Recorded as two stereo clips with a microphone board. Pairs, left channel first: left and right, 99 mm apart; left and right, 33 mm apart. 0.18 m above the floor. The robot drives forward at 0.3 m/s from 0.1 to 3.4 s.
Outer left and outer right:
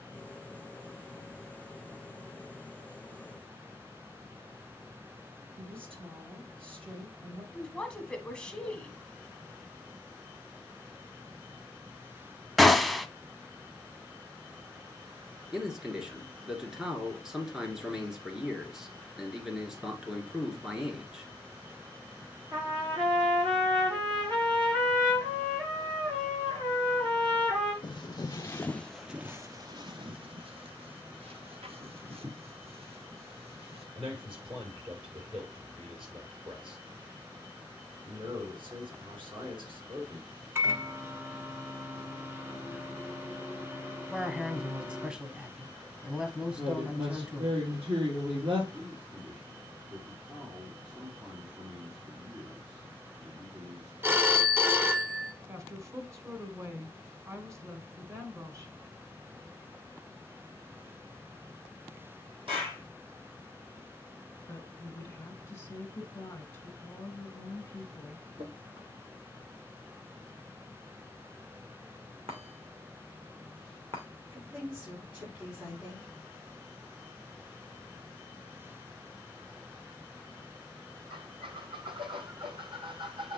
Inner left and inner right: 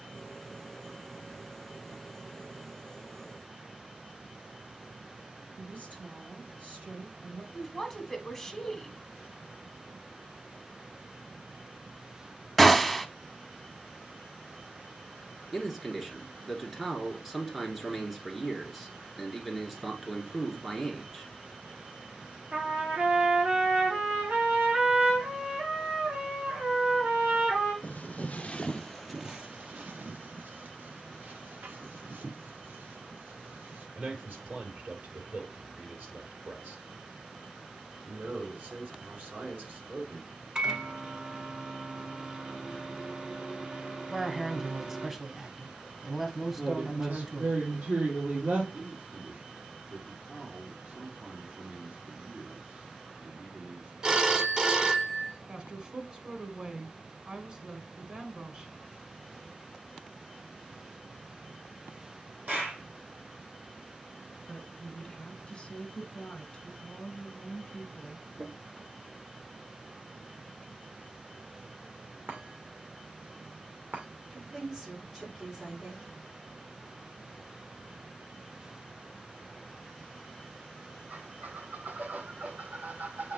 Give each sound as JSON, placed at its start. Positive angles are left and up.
{"t": 5.6, "sound": "a woman speaking", "side_deg": -65, "distance_m": 6.0}
{"t": 7.5, "sound": "a woman speaking", "side_deg": 10, "distance_m": 1.1}
{"t": 12.6, "sound": "a gunshot", "side_deg": 0, "distance_m": 0.6}
{"t": 15.5, "sound": "a man speaking", "side_deg": -5, "distance_m": 2.0}
{"t": 22.5, "sound": "a trumpet", "side_deg": -55, "distance_m": 6.5}
{"t": 27.8, "sound": "footsteps", "side_deg": 50, "distance_m": 1.0}
{"t": 34.0, "sound": "a man speaking", "side_deg": -65, "distance_m": 4.0}
{"t": 38.0, "sound": "a man speaking", "side_deg": -55, "distance_m": 2.0}
{"t": 40.5, "sound": "a microwave", "side_deg": -25, "distance_m": 1.1}
{"t": 44.1, "sound": "a man speaking", "side_deg": -10, "distance_m": 1.1}
{"t": 46.5, "sound": "a woman speaking", "side_deg": -70, "distance_m": 3.5}
{"t": 48.7, "sound": "a man speaking", "side_deg": -45, "distance_m": 3.0}
{"t": 54.0, "sound": "a phone ringing", "side_deg": -20, "distance_m": 0.7}
{"t": 55.5, "sound": "a woman speaking", "side_deg": -30, "distance_m": 1.2}
{"t": 62.5, "sound": "a clap", "side_deg": -65, "distance_m": 5.0}
{"t": 64.5, "sound": "a woman speaking", "side_deg": 25, "distance_m": 1.7}
{"t": 68.4, "sound": "dripping", "side_deg": -20, "distance_m": 5.5}
{"t": 72.3, "sound": "a chime", "side_deg": -85, "distance_m": 2.5}
{"t": 74.3, "sound": "a woman speaking", "side_deg": -25, "distance_m": 5.5}
{"t": 81.1, "sound": "a squeak", "side_deg": -60, "distance_m": 0.7}